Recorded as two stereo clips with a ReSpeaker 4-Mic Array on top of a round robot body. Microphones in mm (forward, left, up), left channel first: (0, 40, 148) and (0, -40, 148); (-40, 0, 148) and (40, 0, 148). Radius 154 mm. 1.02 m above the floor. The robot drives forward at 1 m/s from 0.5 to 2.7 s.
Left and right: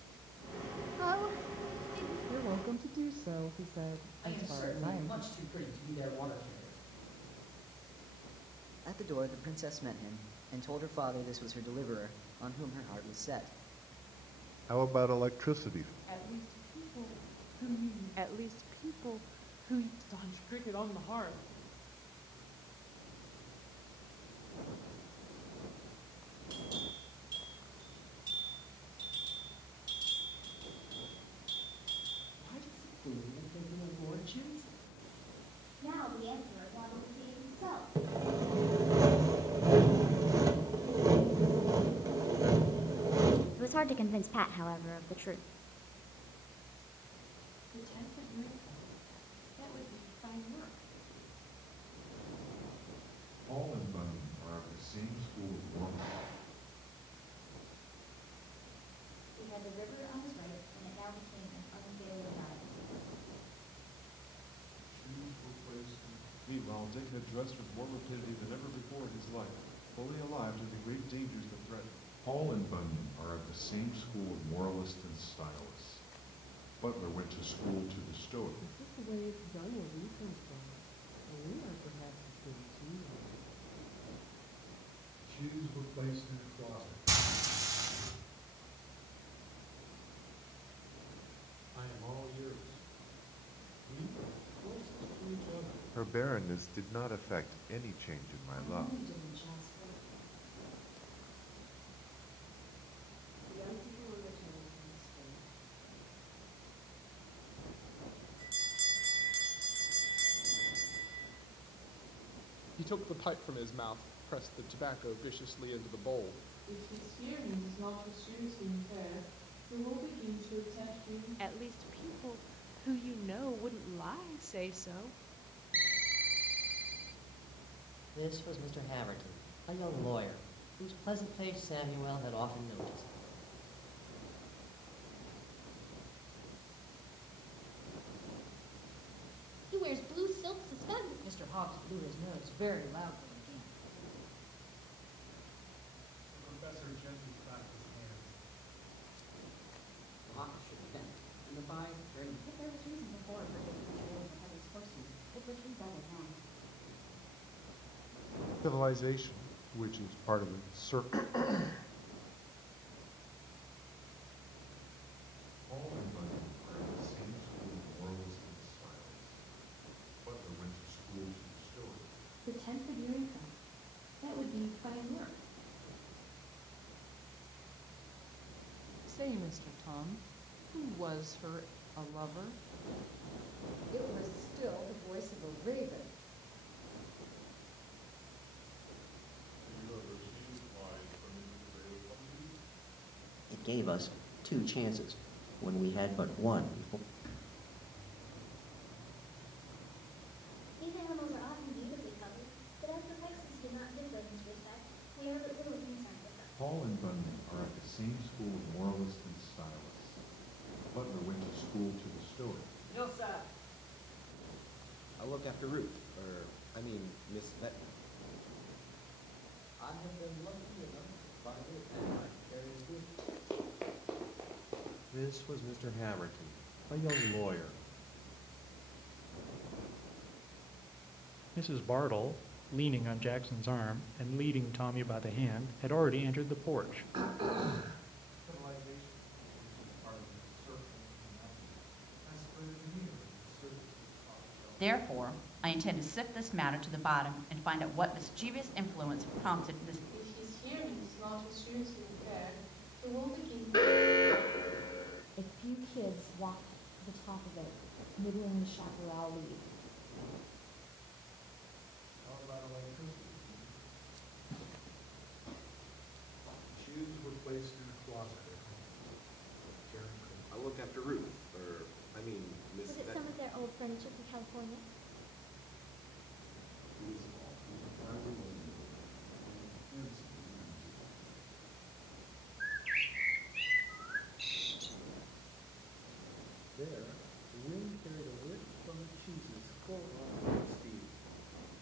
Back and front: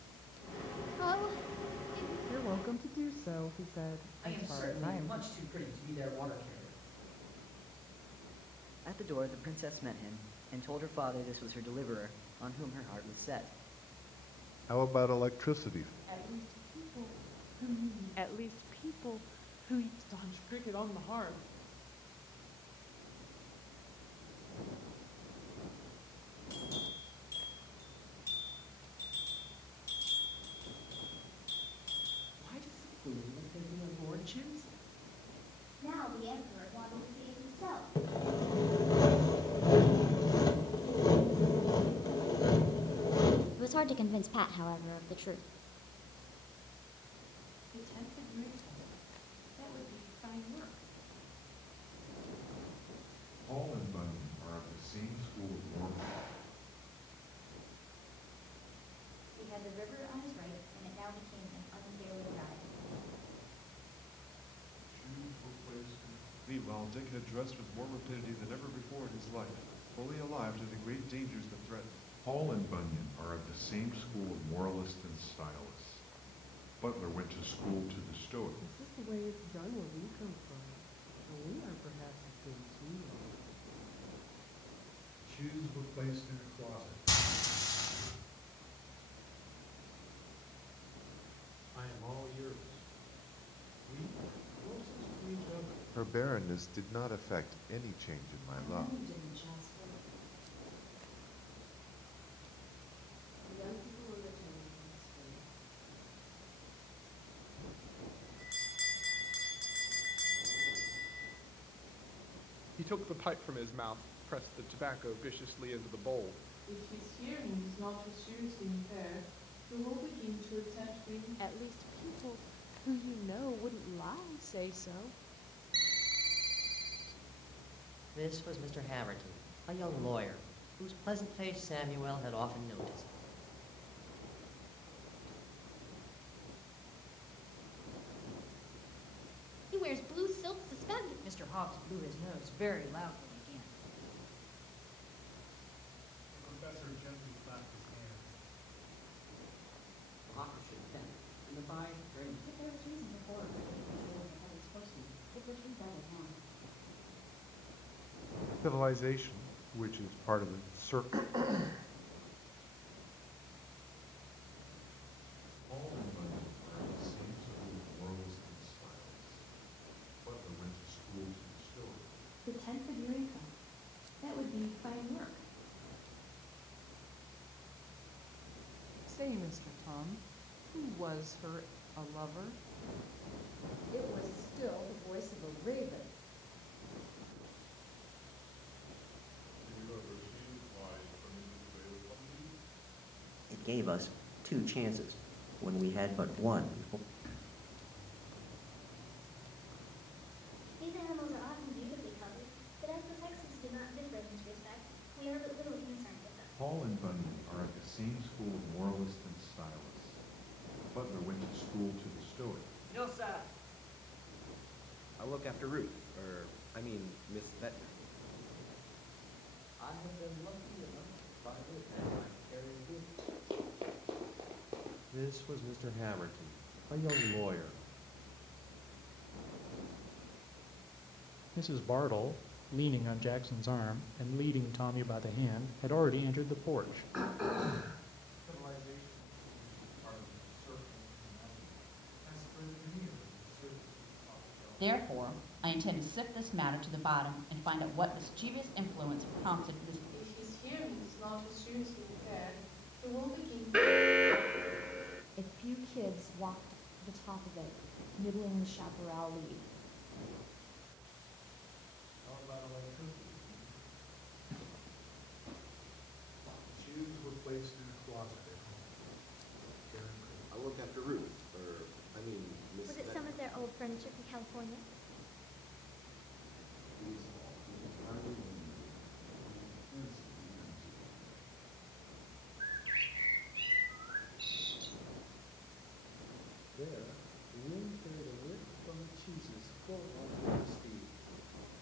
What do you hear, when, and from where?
1.0 s a woman speaking: 135° right, 0.6 m; by 2.2 s 165° right, 1.7 m
2.3 s a woman speaking: 65° right, 0.6 m; by 5.2 s 110° right, 0.6 m
4.2 s a man speaking: 75° left, 4 m
8.8 s a man speaking: 65° right, 1.0 m
14.7 s a man speaking: 135° right, 0.6 m
16.1 s a woman speaking: 40° left, 1.9 m
18.2 s a woman speaking: 125° right, 0.5 m
20.0 s a woman speaking: 135° left, 1.1 m
26.5 s a bell: 125° right, 5 m
32.4 s a woman speaking: 90° left, 2.5 m
35.8 s a woman speaking: 110° right, 4 m
38.0 s sawing: 140° right, 0.9 m
43.6 s a woman speaking: 155° left, 0.6 m
47.7 s a woman speaking: 125° left, 2 m
53.5 s a man speaking: 120° right, 3 m
56.0 s a gunshot: 120° right, 6.5 m
59.4 s a woman speaking: 80° left, 4 m
64.8 s a man speaking: 115° right, 6 m
66.5 s a man speaking: 95° left, 1.8 m
72.2 s a man speaking: 105° left, 1.4 m
78.6 s a woman speaking: 100° left, 0.7 m
85.2 s a man speaking: 85° right, 4 m
87.1 s frying: 135° right, 1.9 m
91.7 s a man speaking: 100° right, 3.5 m
96.0 s a man speaking: 145° left, 0.7 m
98.6 s a woman speaking: 110° left, 3 m
103.5 s a woman speaking: 120° right, 2.5 m
107.6 s a bell: 85° right, 3 m
112.8 s a man speaking: 70° left, 0.5 m
116.7 s a woman speaking: 105° right, 3.5 m
121.4 s a woman speaking: 175° right, 0.8 m
125.7 s a ringtone: 25° right, 1.0 m
128.2 s a man speaking: 95° left, 1.3 m
132.8 s a gunshot: 155° left, 2.5 m
139.7 s a woman speaking: 100° right, 1.6 m
141.2 s a woman speaking: 90° right, 1.7 m
146.3 s a man speaking: 125° right, 6.5 m
150.3 s a man speaking: 125° left, 3 m
152.5 s a woman speaking: 175° left, 1.8 m
158.6 s a man speaking: 120° left, 0.6 m
161.1 s throat clearing: 45° left, 0.5 m
165.7 s a man speaking: 145° right, 3.5 m
172.5 s a woman speaking: 110° right, 1.9 m
179.1 s a woman speaking: 50° right, 0.8 m
183.9 s a woman speaking: 130° right, 1.4 m
189.6 s a man speaking: 125° right, 6 m
193.5 s a man speaking: 60° left, 0.9 m
197.1 s a bird: 125° left, 3 m
200.8 s a woman speaking: 85° left, 5 m
206.6 s a man speaking: 85° left, 1.3 m
212.9 s a man speaking: 85° left, 3 m
215.2 s a man speaking: 110° left, 0.8 m
219.8 s a man speaking: 120° left, 3 m
223.2 s running footsteps: 50° left, 1.4 m; by 225.0 s 65° right, 1.5 m
225.1 s a man speaking: 45° left, 0.9 m
227.1 s a rattle: 135° left, 0.9 m
231.6 s a man speaking: 160° left, 0.8 m
237.1 s throat clearing: 85° right, 1.9 m
238.5 s a man speaking: 115° right, 5.5 m
244.8 s a woman speaking: 10° right, 1.2 m
250.1 s a woman speaking: 130° right, 6.5 m
253.7 s an alarm: 75° left, 0.7 m
255.4 s a woman speaking: 90° left, 0.9 m
262.2 s a man speaking: 130° right, 6 m
264.5 s footsteps: 75° left, 1.2 m; by 266.6 s 50° left, 2.0 m
266.7 s a man speaking: 130° left, 3 m
270.5 s a man speaking: 30° left, 1.4 m
272.9 s a woman speaking: 85° right, 0.6 m
277.0 s a man speaking: 150° right, 3.5 m
282.6 s a bird: straight ahead, 1.2 m
286.8 s a man speaking: 150° right, 1.4 m